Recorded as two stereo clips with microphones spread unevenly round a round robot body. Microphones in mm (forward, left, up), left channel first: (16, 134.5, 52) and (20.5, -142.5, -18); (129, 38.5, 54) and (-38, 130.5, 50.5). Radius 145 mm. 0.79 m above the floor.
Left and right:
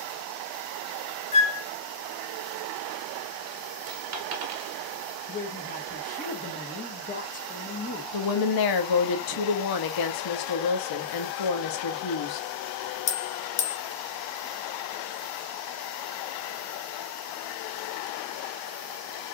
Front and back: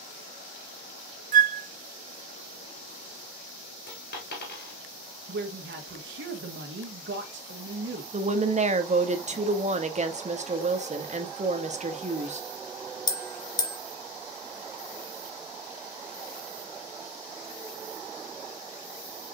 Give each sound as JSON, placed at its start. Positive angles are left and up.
{"t": 1.3, "sound": "a flute", "azimuth_deg": 165, "distance_m": 0.5}
{"t": 3.9, "sound": "a dropped coin", "azimuth_deg": -55, "distance_m": 1.0}
{"t": 5.3, "sound": "a woman speaking", "azimuth_deg": 160, "distance_m": 1.5}
{"t": 8.1, "sound": "a woman speaking", "azimuth_deg": 100, "distance_m": 1.0}
{"t": 13.1, "sound": "a bell", "azimuth_deg": 40, "distance_m": 1.0}